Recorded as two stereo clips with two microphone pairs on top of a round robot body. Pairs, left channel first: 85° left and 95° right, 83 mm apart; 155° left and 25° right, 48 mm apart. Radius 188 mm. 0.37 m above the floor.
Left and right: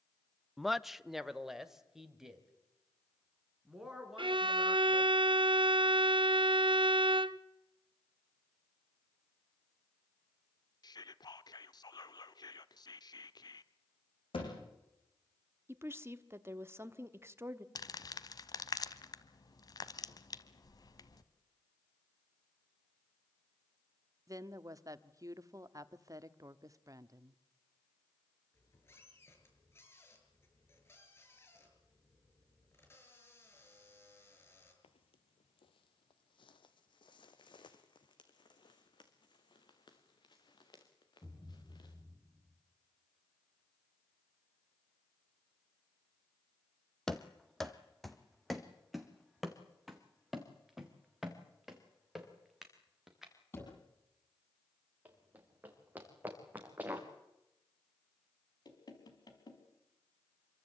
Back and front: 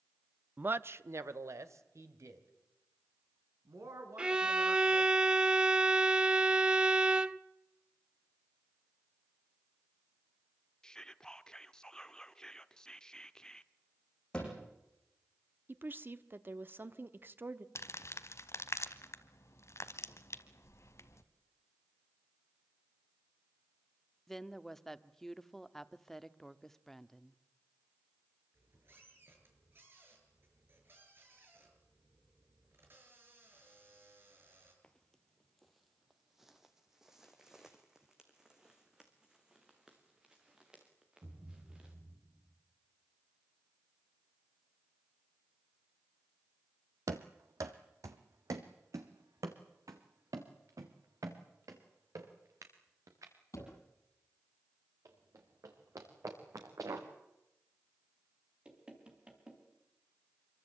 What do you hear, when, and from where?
0.6 s a man speaking: straight ahead, 0.9 m; by 5.2 s 10° right, 7 m
4.2 s a violin: 95° right, 0.8 m
10.8 s whispering: 85° left, 1.3 m
14.3 s a thud: 85° left, 9 m
15.7 s a woman speaking: 45° right, 1.7 m
17.8 s crumpling: 130° left, 1.2 m
24.3 s a woman speaking: 125° right, 1.4 m
28.5 s a squeak: 25° left, 7 m
34.8 s footsteps: 80° left, 0.8 m; by 42.0 s 55° left, 5 m
41.2 s a thud: 10° left, 9.5 m
47.1 s running footsteps: straight ahead, 1.1 m; by 53.3 s 10° right, 5 m
53.5 s a thud: 145° left, 8 m
55.0 s running footsteps: 25° right, 5 m
58.6 s knocking: 50° left, 4 m